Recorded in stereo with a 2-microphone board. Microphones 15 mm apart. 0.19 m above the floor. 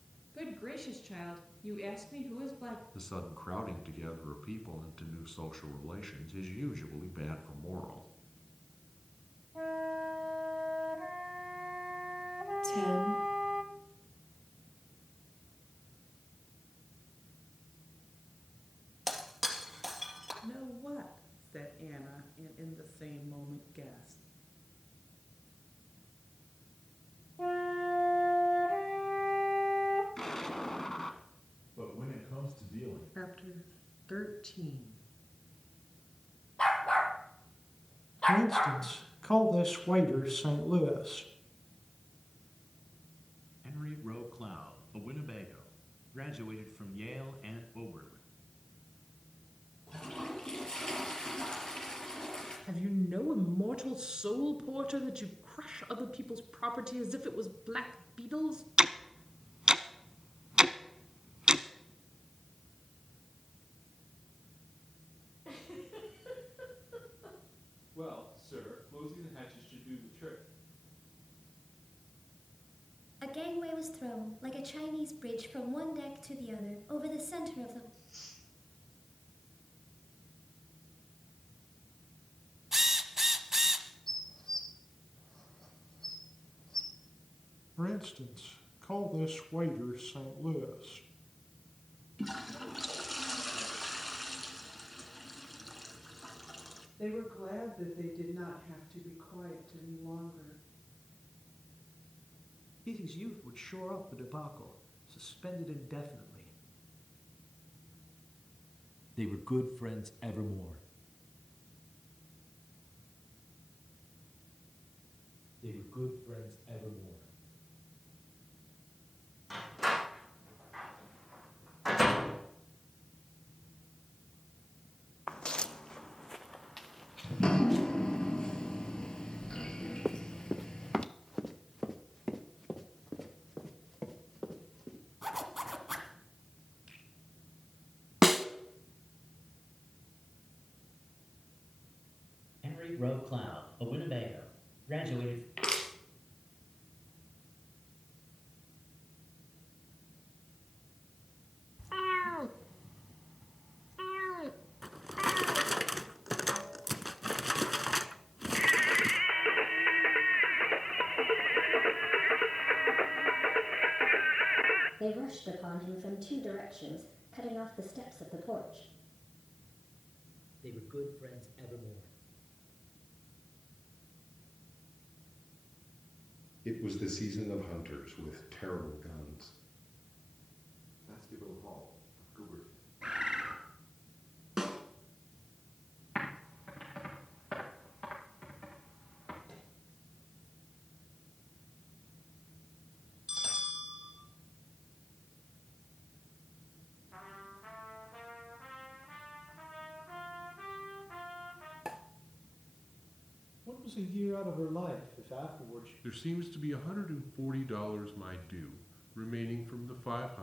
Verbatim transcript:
Good gracious, child, you ask me who is black? The sudden crowding together of people into new social relations is usually bad for morale. Ten. No what? Said Anna, and in the same moment gasped. But when it comes to dealing. Chapter thirteen. For instance, call this waiter Saint Louis. Henry Rowe Cloud, a Winnebago, graduated from Yale and Oberlin. Have you no immortal soul, Porter, that you crush other people's property as if it was black beetles? Well, sir, closing the hatches should do the trick. A gangway was thrown, like a Chinese bridge, from one deck to the other, over the center of the... For instance, call this waiter Saint Louis. They were glad that they did not have to be quiet any longer. Petey's youth would shore up the debacle, suspended indefinitely. They were good friends evermore. They were good friends evermore. Henry Rowe Cloud, a Winnebago, graduated. They rushed upon him from two directions, cutting off the steps of the porch. They were good friends evermore. It was the season of hunters with terrible guns. Baskerville Hall, Goobert. What was a year out of her life, if afterwards... There seems to be one hundred forty dollars my due, remaining from the five hundred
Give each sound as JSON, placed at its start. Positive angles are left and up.
{"t": 0.3, "sound": "a woman speaking", "side_deg": 20, "distance_m": 4.0}
{"t": 2.9, "sound": "a man speaking", "side_deg": 30, "distance_m": 2.5}
{"t": 9.6, "sound": "a flute", "side_deg": -25, "distance_m": 1.9}
{"t": 12.6, "sound": "a woman speaking", "side_deg": 45, "distance_m": 4.5}
{"t": 19.1, "sound": "breaking glass", "side_deg": -5, "distance_m": 2.5}
{"t": 20.4, "sound": "a woman speaking", "side_deg": 5, "distance_m": 3.0}
{"t": 27.4, "sound": "a flute", "side_deg": 50, "distance_m": 3.0}
{"t": 30.2, "sound": "an explosion", "side_deg": 45, "distance_m": 1.6}
{"t": 31.8, "sound": "a man speaking", "side_deg": 65, "distance_m": 8.0}
{"t": 33.1, "sound": "a woman speaking", "side_deg": 55, "distance_m": 2.0}
{"t": 36.6, "sound": "a dog barking", "side_deg": 80, "distance_m": 3.0}
{"t": 38.3, "sound": "a man speaking", "side_deg": 25, "distance_m": 2.0}
{"t": 43.6, "sound": "a man speaking", "side_deg": -20, "distance_m": 2.0}
{"t": 49.9, "sound": "a toilet flushing", "side_deg": 65, "distance_m": 4.5}
{"t": 52.7, "sound": "a woman speaking", "side_deg": -60, "distance_m": 2.0}
{"t": 58.8, "sound": "ticking", "side_deg": -50, "distance_m": 0.6}
{"t": 65.5, "sound": "a giggle", "side_deg": 50, "distance_m": 6.5}
{"t": 68.0, "sound": "a man speaking", "side_deg": 10, "distance_m": 6.5}
{"t": 73.2, "sound": "a woman speaking", "side_deg": -10, "distance_m": 3.0}
{"t": 77.9, "sound": "chewing", "side_deg": 10, "distance_m": 6.5}
{"t": 82.7, "sound": "a drill", "side_deg": -25, "distance_m": 1.2}
{"t": 84.1, "sound": "dishes clattering", "side_deg": 40, "distance_m": 5.0}
{"t": 87.8, "sound": "a man speaking", "side_deg": 35, "distance_m": 1.9}
{"t": 92.2, "sound": "a toilet flushing", "side_deg": 10, "distance_m": 1.7}
{"t": 97.0, "sound": "a woman speaking", "side_deg": 40, "distance_m": 9.0}
{"t": 102.9, "sound": "a man speaking", "side_deg": 50, "distance_m": 1.9}
{"t": 109.2, "sound": "a man speaking", "side_deg": 35, "distance_m": 1.3}
{"t": 115.6, "sound": "a man speaking", "side_deg": 30, "distance_m": 7.5}
{"t": 119.5, "sound": "a door slam", "side_deg": 5, "distance_m": 7.0}
{"t": 125.3, "sound": "footsteps", "side_deg": 65, "distance_m": 0.8}
{"t": 127.2, "sound": "dripping", "side_deg": 65, "distance_m": 0.5}
{"t": 130.1, "sound": "running footsteps", "side_deg": 5, "distance_m": 0.6}
{"t": 135.2, "sound": "a zipper", "side_deg": -10, "distance_m": 1.9}
{"t": 136.9, "sound": "a finger snap", "side_deg": -55, "distance_m": 7.0}
{"t": 138.2, "sound": "a snare drum", "side_deg": -10, "distance_m": 0.9}
{"t": 142.6, "sound": "a man speaking", "side_deg": -55, "distance_m": 6.0}
{"t": 145.6, "sound": "crushing", "side_deg": 75, "distance_m": 3.0}
{"t": 151.8, "sound": "a cat meowing", "side_deg": -5, "distance_m": 0.8}
{"t": 154.8, "sound": "a drawer", "side_deg": -5, "distance_m": 0.6}
{"t": 158.6, "sound": "singing", "side_deg": 20, "distance_m": 0.5}
{"t": 165.0, "sound": "a woman speaking", "side_deg": -30, "distance_m": 6.5}
{"t": 170.6, "sound": "a man speaking", "side_deg": -5, "distance_m": 3.0}
{"t": 176.7, "sound": "a man speaking", "side_deg": 70, "distance_m": 4.5}
{"t": 181.1, "sound": "a man speaking", "side_deg": 15, "distance_m": 7.5}
{"t": 183.0, "sound": "a bird", "side_deg": -65, "distance_m": 3.0}
{"t": 184.6, "sound": "a snare drum", "side_deg": -35, "distance_m": 2.5}
{"t": 186.2, "sound": "typing on a keyboard", "side_deg": 65, "distance_m": 5.5}
{"t": 189.5, "sound": "a microwave", "side_deg": 65, "distance_m": 7.0}
{"t": 193.3, "sound": "a bell", "side_deg": -40, "distance_m": 7.0}
{"t": 197.1, "sound": "a trumpet", "side_deg": 35, "distance_m": 6.5}
{"t": 201.8, "sound": "a pop", "side_deg": -40, "distance_m": 1.1}
{"t": 203.7, "sound": "a man speaking", "side_deg": 35, "distance_m": 5.0}
{"t": 206.0, "sound": "a man speaking", "side_deg": 25, "distance_m": 2.0}